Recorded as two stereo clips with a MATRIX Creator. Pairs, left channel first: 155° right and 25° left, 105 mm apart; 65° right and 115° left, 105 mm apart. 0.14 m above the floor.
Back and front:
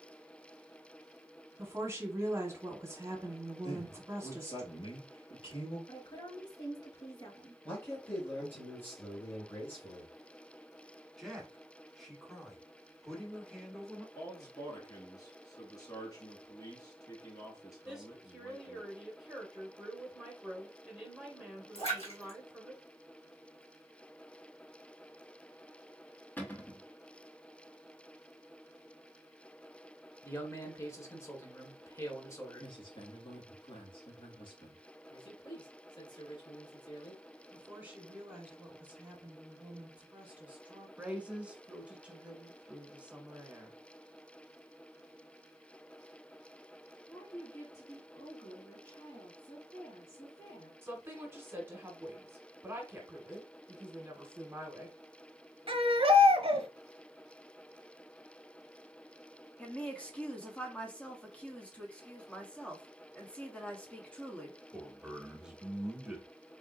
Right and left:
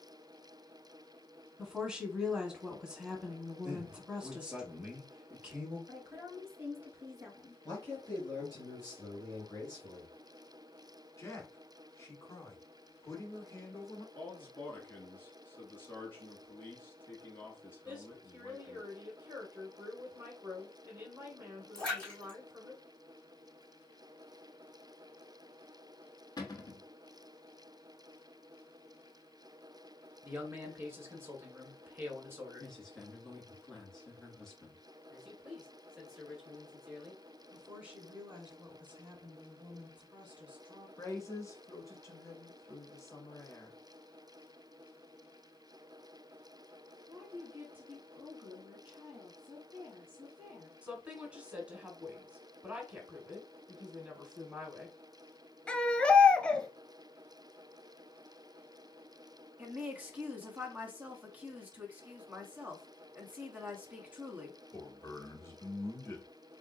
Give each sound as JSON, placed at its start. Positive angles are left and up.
{"t": 1.6, "sound": "a woman speaking", "azimuth_deg": 40, "distance_m": 1.3}
{"t": 3.6, "sound": "a man speaking", "azimuth_deg": -175, "distance_m": 2.5}
{"t": 5.9, "sound": "a woman speaking", "azimuth_deg": 170, "distance_m": 1.9}
{"t": 7.7, "sound": "a man speaking", "azimuth_deg": -105, "distance_m": 2.0}
{"t": 11.2, "sound": "a man speaking", "azimuth_deg": -75, "distance_m": 1.5}
{"t": 14.2, "sound": "a man speaking", "azimuth_deg": -125, "distance_m": 1.5}
{"t": 17.9, "sound": "a woman speaking", "azimuth_deg": 105, "distance_m": 1.6}
{"t": 21.8, "sound": "a splash", "azimuth_deg": -150, "distance_m": 2.5}
{"t": 26.4, "sound": "a cupboard door", "azimuth_deg": -95, "distance_m": 1.0}
{"t": 30.2, "sound": "a man speaking", "azimuth_deg": 165, "distance_m": 1.5}
{"t": 32.6, "sound": "a woman speaking", "azimuth_deg": -150, "distance_m": 1.8}
{"t": 35.1, "sound": "a man speaking", "azimuth_deg": -165, "distance_m": 2.5}
{"t": 37.5, "sound": "a woman speaking", "azimuth_deg": 65, "distance_m": 1.3}
{"t": 41.0, "sound": "a woman speaking", "azimuth_deg": -45, "distance_m": 1.2}
{"t": 47.1, "sound": "a woman speaking", "azimuth_deg": 170, "distance_m": 1.2}
{"t": 50.8, "sound": "a woman speaking", "azimuth_deg": 50, "distance_m": 1.4}
{"t": 55.7, "sound": "a baby crying", "azimuth_deg": 10, "distance_m": 0.7}
{"t": 59.6, "sound": "a woman speaking", "azimuth_deg": 150, "distance_m": 1.1}
{"t": 64.7, "sound": "a man speaking", "azimuth_deg": -50, "distance_m": 1.2}